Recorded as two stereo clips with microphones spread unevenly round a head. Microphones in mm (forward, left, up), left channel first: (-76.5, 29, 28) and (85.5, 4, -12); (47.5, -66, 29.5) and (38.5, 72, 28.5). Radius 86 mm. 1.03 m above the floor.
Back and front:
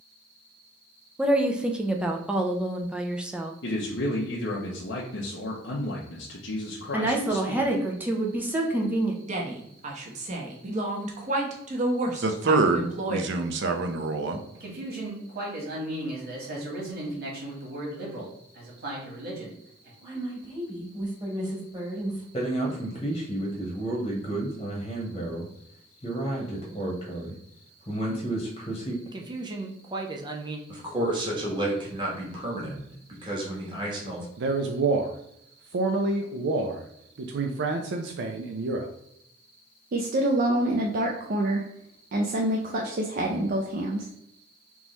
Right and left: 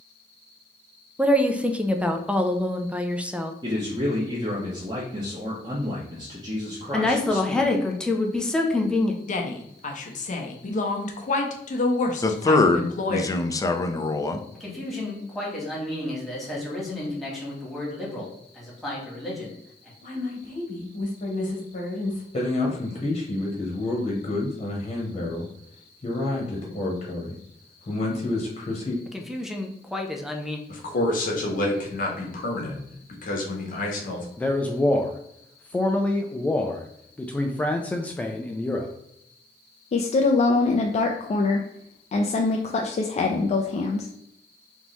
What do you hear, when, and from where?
1.2 s a woman speaking: 30° left, 0.5 m
3.6 s a man speaking: 155° left, 0.8 m
6.9 s a woman speaking: 5° right, 0.8 m
9.3 s a woman speaking: 55° right, 1.0 m
12.2 s a man speaking: 20° right, 0.6 m
14.5 s a man speaking: 5° left, 2 m
20.0 s a woman speaking: 70° right, 1.9 m
22.3 s a man speaking: 120° right, 1.1 m
29.1 s a man speaking: 10° left, 0.7 m
30.7 s a man speaking: 70° right, 1.5 m
34.4 s a man speaking: 5° right, 0.5 m
39.9 s a woman speaking: 45° right, 0.5 m